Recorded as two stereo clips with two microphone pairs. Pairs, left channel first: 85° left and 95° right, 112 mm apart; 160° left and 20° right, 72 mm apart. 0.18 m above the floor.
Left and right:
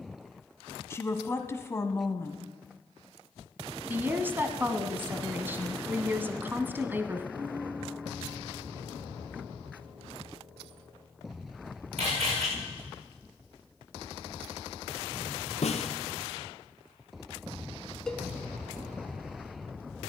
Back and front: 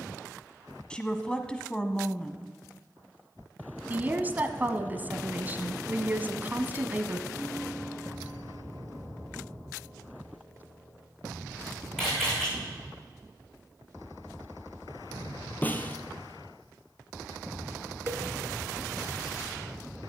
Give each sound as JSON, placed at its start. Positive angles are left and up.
{"t": 0.9, "sound": "a woman speaking", "azimuth_deg": 100, "distance_m": 1.2}
{"t": 3.9, "sound": "a woman speaking", "azimuth_deg": -45, "distance_m": 1.1}
{"t": 7.4, "sound": "a piano", "azimuth_deg": -150, "distance_m": 8.0}
{"t": 12.0, "sound": "a camera shutter", "azimuth_deg": -115, "distance_m": 9.0}
{"t": 15.6, "sound": "a snare drum", "azimuth_deg": 95, "distance_m": 1.2}
{"t": 18.1, "sound": "a cowbell", "azimuth_deg": 5, "distance_m": 0.9}